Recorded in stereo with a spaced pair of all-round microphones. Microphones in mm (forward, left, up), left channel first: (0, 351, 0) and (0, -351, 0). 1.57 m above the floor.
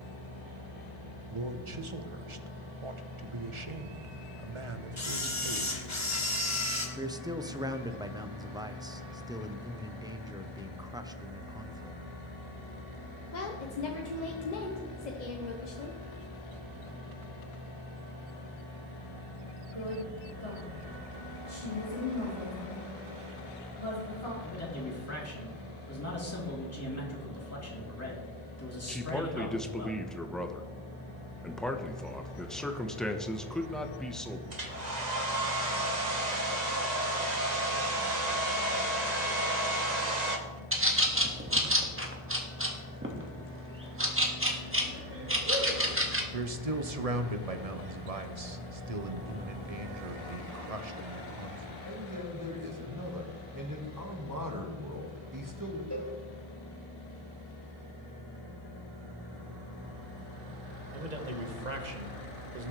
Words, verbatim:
Lord Chislehurst ought to be ashamed, a man of his age. We are still surrounded by mountains of ice, still in imminent danger of being crushed in the conflict. Well, it's never too late to mend, said Ian roguishly. Good God. She's in love. But the thought of deadly refraction was not a simple geometrical deflection of a ray. There was a she partly disbelieved her brother, and partly thought that circumstances could not be so. We're still surrounded by mountains of ice, still in imminent danger of being crushed in the conflict. And yet there is another, and in our modern world, he's still living. Evidently refraction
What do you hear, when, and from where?
1.3 s a man speaking: 45° right (ahead or behind), 0.9 m
5.0 s a camera shutter: 25° left (ahead or behind), 1.5 m
7.0 s a man speaking: 5° right (ahead or behind), 0.7 m
13.3 s a woman speaking: 80° left, 1.2 m
19.7 s a woman speaking: 55° left (ahead or behind), 4.5 m
24.4 s a man speaking: 20° left (ahead or behind), 3 m
28.9 s a man speaking: centre (ahead or behind), 0.9 m
34.5 s a hair dryer: 70° right (ahead or behind), 1.4 m
40.7 s a bird: 20° right (ahead or behind), 1.5 m
46.3 s a man speaking: 60° right (ahead or behind), 1.0 m
51.8 s a man speaking: 25° right (ahead or behind), 1.8 m
55.9 s a cowbell: 35° right (ahead or behind), 1.7 m
60.9 s a man speaking: 75° right (ahead or behind), 1.4 m